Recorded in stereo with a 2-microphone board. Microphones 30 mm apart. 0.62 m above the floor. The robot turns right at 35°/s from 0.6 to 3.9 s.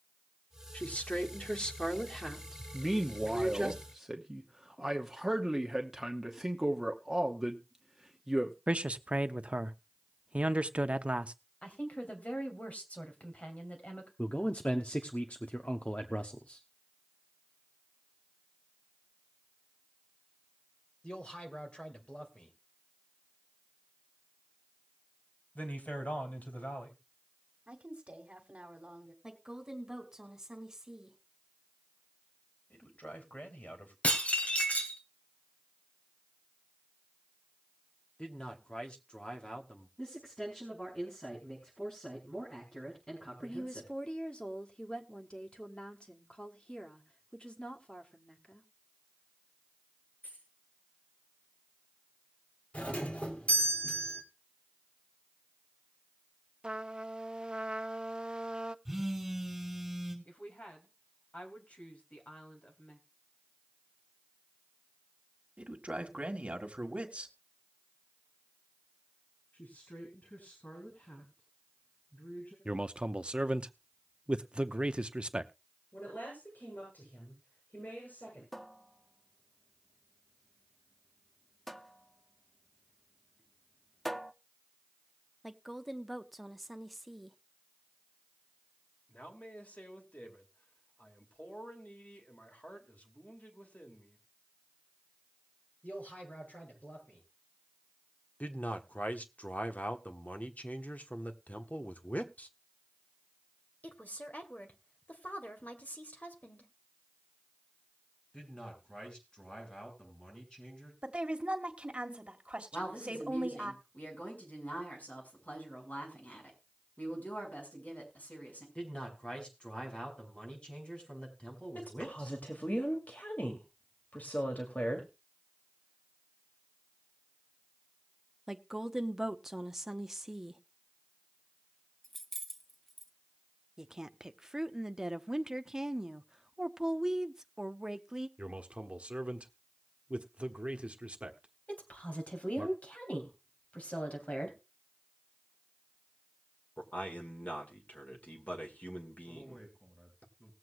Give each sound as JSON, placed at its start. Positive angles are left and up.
{"t": 0.7, "sound": "a woman speaking", "azimuth_deg": 105, "distance_m": 1.7}
{"t": 2.7, "sound": "a man speaking", "side_deg": 10, "distance_m": 1.1}
{"t": 8.7, "sound": "a man speaking", "side_deg": -45, "distance_m": 0.8}
{"t": 11.6, "sound": "a woman speaking", "side_deg": 55, "distance_m": 2.5}
{"t": 14.2, "sound": "a man speaking", "side_deg": 50, "distance_m": 0.8}
{"t": 21.0, "sound": "a man speaking", "side_deg": 35, "distance_m": 2.5}
{"t": 25.6, "sound": "a man speaking", "side_deg": 70, "distance_m": 3.5}
{"t": 27.7, "sound": "a woman speaking", "side_deg": -45, "distance_m": 1.7}
{"t": 29.2, "sound": "a woman speaking", "side_deg": -20, "distance_m": 3.0}
{"t": 32.7, "sound": "a man speaking", "side_deg": 65, "distance_m": 3.5}
{"t": 34.0, "sound": "dishes clattering", "side_deg": 50, "distance_m": 2.5}
{"t": 38.2, "sound": "a man speaking", "side_deg": 35, "distance_m": 1.6}
{"t": 40.0, "sound": "a man speaking", "side_deg": 30, "distance_m": 5.5}
{"t": 43.4, "sound": "a woman speaking", "side_deg": 40, "distance_m": 1.7}
{"t": 50.2, "sound": "keys jangling", "side_deg": 85, "distance_m": 7.0}
{"t": 52.7, "sound": "a doorbell", "side_deg": 50, "distance_m": 2.5}
{"t": 56.6, "sound": "a trumpet", "side_deg": -30, "distance_m": 0.5}
{"t": 58.9, "sound": "a phone buzzing", "side_deg": -5, "distance_m": 6.0}
{"t": 60.2, "sound": "a woman speaking", "side_deg": 45, "distance_m": 3.5}
{"t": 65.6, "sound": "a man speaking", "side_deg": -45, "distance_m": 1.7}
{"t": 69.5, "sound": "a woman speaking", "side_deg": 70, "distance_m": 4.0}
{"t": 72.7, "sound": "a man speaking", "side_deg": -35, "distance_m": 0.6}
{"t": 75.9, "sound": "a woman speaking", "side_deg": 85, "distance_m": 9.5}
{"t": 78.5, "sound": "a cupboard door", "side_deg": 5, "distance_m": 0.7}
{"t": 85.4, "sound": "a woman speaking", "side_deg": 0, "distance_m": 0.9}
{"t": 89.1, "sound": "a man speaking", "side_deg": 65, "distance_m": 3.0}
{"t": 95.8, "sound": "a man speaking", "side_deg": 65, "distance_m": 9.5}
{"t": 98.4, "sound": "a man speaking", "side_deg": 60, "distance_m": 1.2}
{"t": 103.8, "sound": "a woman speaking", "side_deg": 70, "distance_m": 2.0}
{"t": 108.3, "sound": "a man speaking", "side_deg": 30, "distance_m": 7.0}
{"t": 111.0, "sound": "a woman speaking", "side_deg": -40, "distance_m": 1.7}
{"t": 112.7, "sound": "a woman speaking", "side_deg": 70, "distance_m": 7.0}
{"t": 118.8, "sound": "a man speaking", "side_deg": 35, "distance_m": 6.0}
{"t": 121.8, "sound": "a woman speaking", "side_deg": 70, "distance_m": 2.0}
{"t": 128.5, "sound": "a woman speaking", "side_deg": -10, "distance_m": 0.8}
{"t": 132.0, "sound": "keys jangling", "side_deg": 10, "distance_m": 0.8}
{"t": 133.8, "sound": "a woman speaking", "side_deg": -20, "distance_m": 0.7}
{"t": 138.4, "sound": "a man speaking", "side_deg": -45, "distance_m": 1.3}
{"t": 141.7, "sound": "a woman speaking", "side_deg": 55, "distance_m": 3.0}
{"t": 146.8, "sound": "a man speaking", "side_deg": 65, "distance_m": 2.5}
{"t": 149.3, "sound": "a man speaking", "side_deg": 25, "distance_m": 7.0}